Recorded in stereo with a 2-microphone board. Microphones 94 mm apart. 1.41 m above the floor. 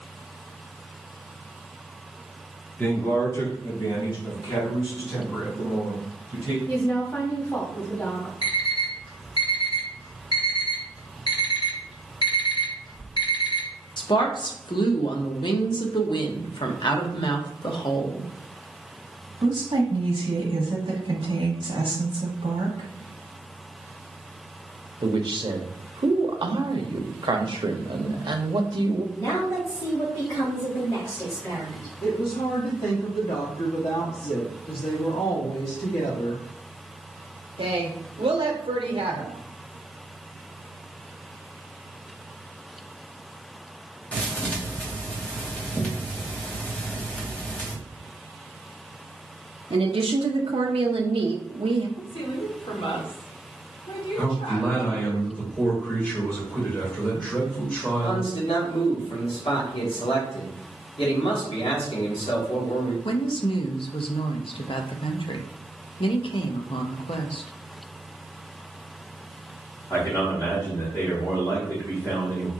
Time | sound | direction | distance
2.8 | a man speaking | 20° left (ahead or behind) | 1.2 m
6.7 | a woman speaking | 25° left (ahead or behind) | 1.0 m
8.4 | an alarm clock | 55° left (ahead or behind) | 1.1 m
14.0 | a woman speaking | 55° left (ahead or behind) | 0.7 m
19.4 | a woman speaking | 70° right (ahead or behind) | 1.0 m
25.0 | a man speaking | 60° right (ahead or behind) | 0.7 m
29.1 | a woman speaking | 40° left (ahead or behind) | 1.8 m
32.0 | a woman speaking | 75° left (ahead or behind) | 1.1 m
37.6 | a woman speaking | 75° right (ahead or behind) | 1.1 m
44.1 | a thud | 15° left (ahead or behind) | 1.2 m
49.7 | a woman speaking | 75° right (ahead or behind) | 0.6 m
52.0 | a woman speaking | 75° left (ahead or behind) | 1.1 m
54.2 | a man speaking | 10° left (ahead or behind) | 2.5 m
58.0 | a man speaking | 70° left (ahead or behind) | 1.5 m
63.0 | a woman speaking | 65° left (ahead or behind) | 0.5 m
69.9 | a man speaking | 35° left (ahead or behind) | 1.6 m